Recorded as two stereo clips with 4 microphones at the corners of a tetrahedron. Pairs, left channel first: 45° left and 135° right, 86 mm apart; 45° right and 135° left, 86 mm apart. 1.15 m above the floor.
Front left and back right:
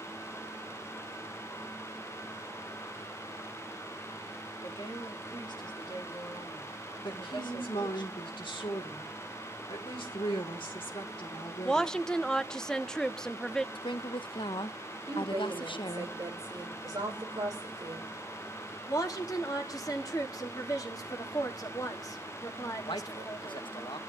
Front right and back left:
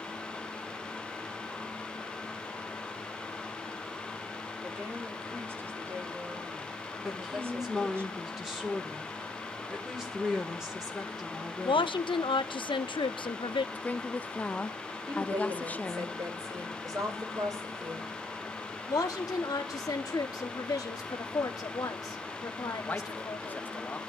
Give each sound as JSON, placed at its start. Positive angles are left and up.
{"t": 4.6, "sound": "a woman speaking", "azimuth_deg": 75, "distance_m": 2.5}
{"t": 7.0, "sound": "a woman speaking", "azimuth_deg": 50, "distance_m": 4.0}
{"t": 11.7, "sound": "a woman speaking", "azimuth_deg": -35, "distance_m": 0.9}
{"t": 13.8, "sound": "a woman speaking", "azimuth_deg": 30, "distance_m": 0.6}
{"t": 15.1, "sound": "a woman speaking", "azimuth_deg": 180, "distance_m": 5.5}
{"t": 18.9, "sound": "a woman speaking", "azimuth_deg": 0, "distance_m": 3.0}
{"t": 22.9, "sound": "a man speaking", "azimuth_deg": 25, "distance_m": 1.2}